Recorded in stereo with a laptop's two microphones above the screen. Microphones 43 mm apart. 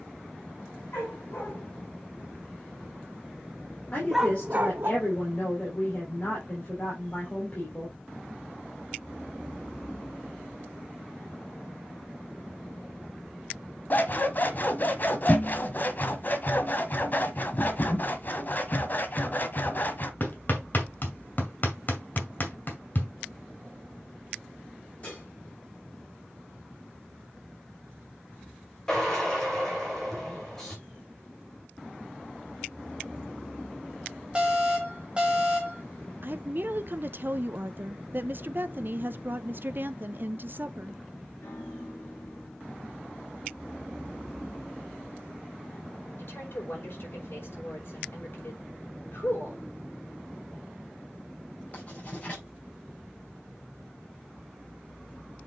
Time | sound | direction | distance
0.9 | a dog barking | 55° left (ahead or behind) | 4.5 m
3.9 | a woman speaking | 30° left (ahead or behind) | 3.5 m
13.9 | scissors | 45° left (ahead or behind) | 1.4 m
20.2 | hammering | 45° left (ahead or behind) | 2 m
25.0 | dishes clattering | 30° left (ahead or behind) | 5 m
28.9 | a drill | 15° left (ahead or behind) | 4.5 m
34.4 | an alarm | 25° right (ahead or behind) | 2.5 m
36.2 | a woman speaking | 50° right (ahead or behind) | 0.8 m
41.4 | a piano | 65° left (ahead or behind) | 2.5 m
46.2 | a woman speaking | 55° left (ahead or behind) | 5 m
51.7 | writing | 35° left (ahead or behind) | 4.5 m